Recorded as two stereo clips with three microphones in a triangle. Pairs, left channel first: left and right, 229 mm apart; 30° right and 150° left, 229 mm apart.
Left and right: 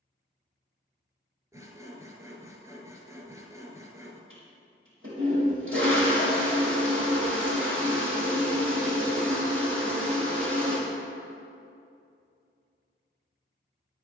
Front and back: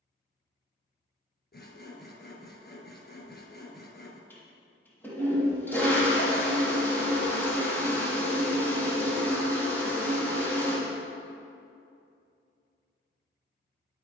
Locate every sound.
1.5 s sawing: 20° right, 1.9 m
4.3 s a toilet flushing: 110° right, 5 m